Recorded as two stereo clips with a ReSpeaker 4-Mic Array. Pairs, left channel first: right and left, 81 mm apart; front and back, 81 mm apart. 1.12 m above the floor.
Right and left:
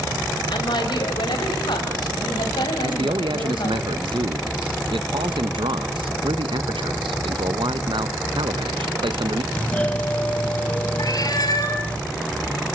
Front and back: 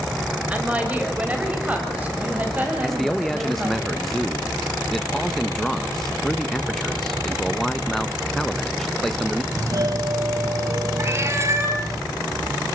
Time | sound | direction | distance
0.5 | a woman speaking | 110° right | 6 m
2.8 | a man speaking | 85° left | 0.8 m
9.5 | a doorbell | 160° right | 1.2 m
11.0 | a cat meowing | 125° right | 2.5 m